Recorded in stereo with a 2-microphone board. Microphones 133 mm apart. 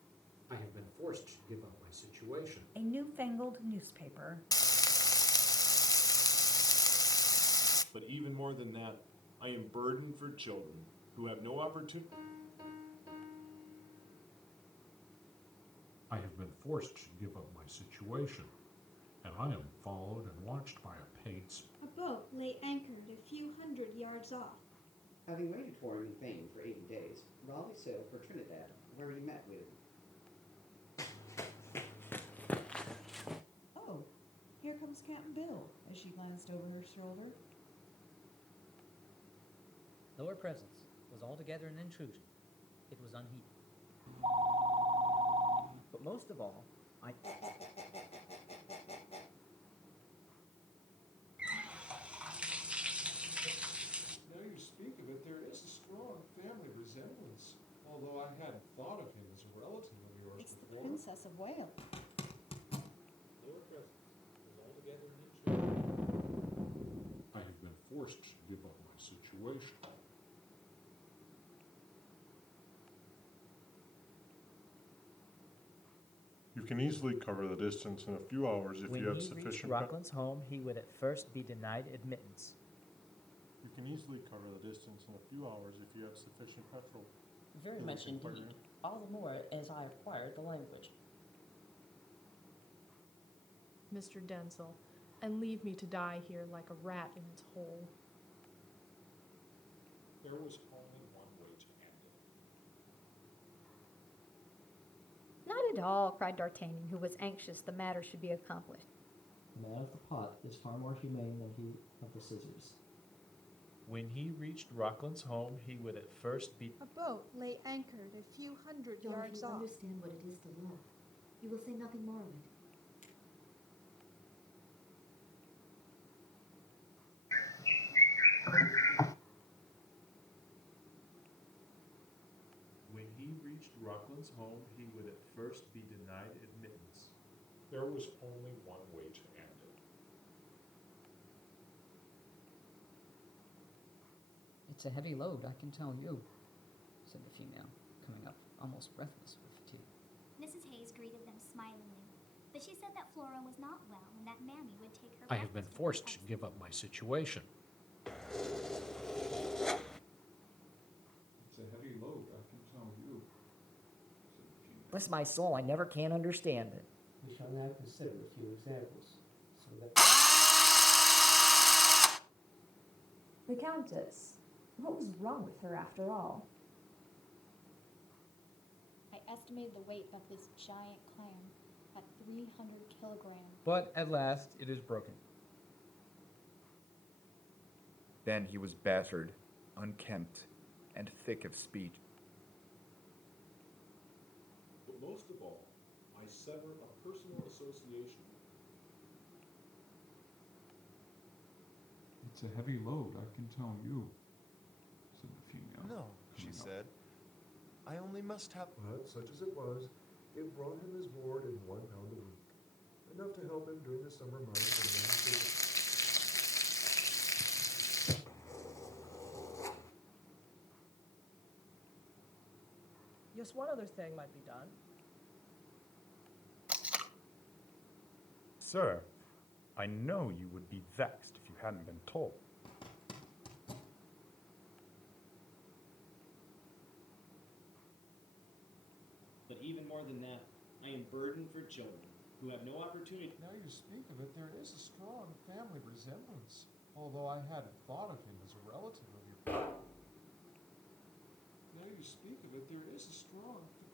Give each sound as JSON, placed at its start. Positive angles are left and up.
{"t": 0.5, "sound": "a man speaking", "side_deg": -25, "distance_m": 5.5}
{"t": 2.8, "sound": "a woman speaking", "side_deg": -15, "distance_m": 1.7}
{"t": 4.5, "sound": "frying", "side_deg": 30, "distance_m": 0.8}
{"t": 7.9, "sound": "a man speaking", "side_deg": -40, "distance_m": 2.5}
{"t": 12.1, "sound": "a piano", "side_deg": -30, "distance_m": 6.0}
{"t": 16.1, "sound": "a man speaking", "side_deg": -5, "distance_m": 1.9}
{"t": 21.8, "sound": "a woman speaking", "side_deg": 50, "distance_m": 3.5}
{"t": 25.3, "sound": "a man speaking", "side_deg": 70, "distance_m": 5.5}
{"t": 31.0, "sound": "running footsteps", "side_deg": 25, "distance_m": 2.5}
{"t": 33.8, "sound": "a woman speaking", "side_deg": 50, "distance_m": 1.8}
{"t": 40.2, "sound": "a man speaking", "side_deg": 5, "distance_m": 1.1}
{"t": 44.1, "sound": "a phone ringing", "side_deg": -50, "distance_m": 1.4}
{"t": 45.9, "sound": "a man speaking", "side_deg": 15, "distance_m": 1.0}
{"t": 47.2, "sound": "a squeak", "side_deg": 50, "distance_m": 8.5}
{"t": 51.4, "sound": "a running tap", "side_deg": -10, "distance_m": 1.6}
{"t": 54.3, "sound": "a man speaking", "side_deg": 70, "distance_m": 6.0}
{"t": 60.4, "sound": "a woman speaking", "side_deg": 50, "distance_m": 2.0}
{"t": 61.8, "sound": "a zipper", "side_deg": 45, "distance_m": 3.5}
{"t": 63.4, "sound": "a man speaking", "side_deg": 60, "distance_m": 7.0}
{"t": 65.5, "sound": "an explosion", "side_deg": -10, "distance_m": 2.5}
{"t": 67.3, "sound": "a man speaking", "side_deg": 40, "distance_m": 4.0}
{"t": 69.8, "sound": "a microwave", "side_deg": -50, "distance_m": 2.0}
{"t": 76.5, "sound": "a man speaking", "side_deg": 5, "distance_m": 1.7}
{"t": 78.9, "sound": "a man speaking", "side_deg": 20, "distance_m": 0.9}
{"t": 83.6, "sound": "a man speaking", "side_deg": -40, "distance_m": 1.7}
{"t": 87.5, "sound": "a woman speaking", "side_deg": 45, "distance_m": 2.0}
{"t": 93.9, "sound": "a woman speaking", "side_deg": 0, "distance_m": 1.1}
{"t": 100.2, "sound": "a man speaking", "side_deg": 65, "distance_m": 4.0}
{"t": 105.5, "sound": "a woman speaking", "side_deg": 10, "distance_m": 1.1}
{"t": 109.5, "sound": "a man speaking", "side_deg": 55, "distance_m": 2.5}
{"t": 113.9, "sound": "a man speaking", "side_deg": 5, "distance_m": 1.5}
{"t": 116.8, "sound": "a woman speaking", "side_deg": -30, "distance_m": 1.1}
{"t": 119.0, "sound": "a woman speaking", "side_deg": -10, "distance_m": 5.5}
{"t": 123.0, "sound": "a finger snap", "side_deg": 75, "distance_m": 7.0}
{"t": 127.3, "sound": "a bird", "side_deg": 25, "distance_m": 0.9}
{"t": 132.9, "sound": "a man speaking", "side_deg": 20, "distance_m": 4.5}
{"t": 137.7, "sound": "a man speaking", "side_deg": 10, "distance_m": 7.0}
{"t": 144.7, "sound": "a man speaking", "side_deg": 35, "distance_m": 1.2}
{"t": 150.4, "sound": "a woman speaking", "side_deg": 0, "distance_m": 2.5}
{"t": 155.3, "sound": "a man speaking", "side_deg": 5, "distance_m": 1.1}
{"t": 158.1, "sound": "keys jangling", "side_deg": 5, "distance_m": 0.7}
{"t": 161.4, "sound": "a man speaking", "side_deg": -15, "distance_m": 7.0}
{"t": 164.9, "sound": "a man speaking", "side_deg": -15, "distance_m": 0.9}
{"t": 167.2, "sound": "a man speaking", "side_deg": -30, "distance_m": 9.0}
{"t": 170.0, "sound": "a drill", "side_deg": 0, "distance_m": 0.7}
{"t": 173.5, "sound": "a woman speaking", "side_deg": -20, "distance_m": 1.8}
{"t": 179.1, "sound": "a woman speaking", "side_deg": 45, "distance_m": 1.8}
{"t": 183.7, "sound": "a man speaking", "side_deg": 20, "distance_m": 0.9}
{"t": 188.3, "sound": "a man speaking", "side_deg": -15, "distance_m": 0.9}
{"t": 194.9, "sound": "a man speaking", "side_deg": 55, "distance_m": 5.5}
{"t": 197.3, "sound": "a thud", "side_deg": 75, "distance_m": 2.0}
{"t": 202.2, "sound": "a man speaking", "side_deg": 30, "distance_m": 1.8}
{"t": 205.8, "sound": "a man speaking", "side_deg": -5, "distance_m": 1.1}
{"t": 208.8, "sound": "a man speaking", "side_deg": 30, "distance_m": 5.0}
{"t": 214.6, "sound": "frying", "side_deg": 25, "distance_m": 2.0}
{"t": 218.3, "sound": "keys jangling", "side_deg": 25, "distance_m": 1.4}
{"t": 223.3, "sound": "a woman speaking", "side_deg": -5, "distance_m": 1.0}
{"t": 226.7, "sound": "tape being pulled", "side_deg": -10, "distance_m": 1.6}
{"t": 228.6, "sound": "a man speaking", "side_deg": 15, "distance_m": 0.9}
{"t": 232.7, "sound": "a zipper", "side_deg": 40, "distance_m": 5.0}
{"t": 239.5, "sound": "a man speaking", "side_deg": 65, "distance_m": 4.0}
{"t": 243.4, "sound": "a man speaking", "side_deg": -25, "distance_m": 1.6}
{"t": 249.5, "sound": "knocking", "side_deg": 15, "distance_m": 6.0}
{"t": 251.7, "sound": "a man speaking", "side_deg": 65, "distance_m": 3.0}